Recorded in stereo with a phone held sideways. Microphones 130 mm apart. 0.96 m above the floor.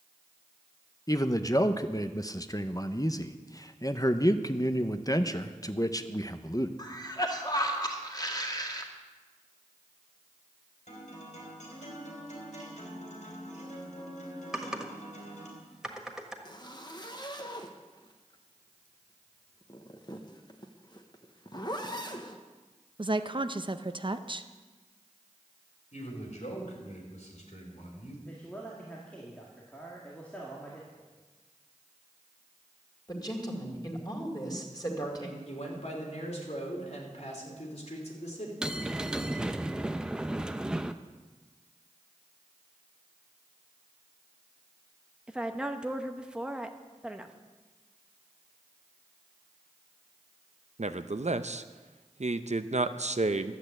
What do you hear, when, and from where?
1.1 s a man speaking: 30° left (ahead or behind), 0.7 m
6.8 s a cough: 30° left (ahead or behind), 1.8 m
10.9 s a guitar: 65° left (ahead or behind), 3.5 m
14.5 s typing on a keyboard: 5° right (ahead or behind), 1.4 m
16.4 s a zipper: 35° left (ahead or behind), 1.0 m
23.0 s a woman speaking: 40° right (ahead or behind), 0.7 m
25.9 s a man speaking: 60° left (ahead or behind), 3.5 m
28.3 s a man speaking: 10° left (ahead or behind), 2.0 m
33.1 s a woman speaking: 30° left (ahead or behind), 2 m
35.5 s a man speaking: 55° left (ahead or behind), 3.5 m
38.6 s a bell: 5° right (ahead or behind), 0.5 m
45.3 s a woman speaking: 5° right (ahead or behind), 1.0 m
50.8 s a man speaking: 60° right (ahead or behind), 0.6 m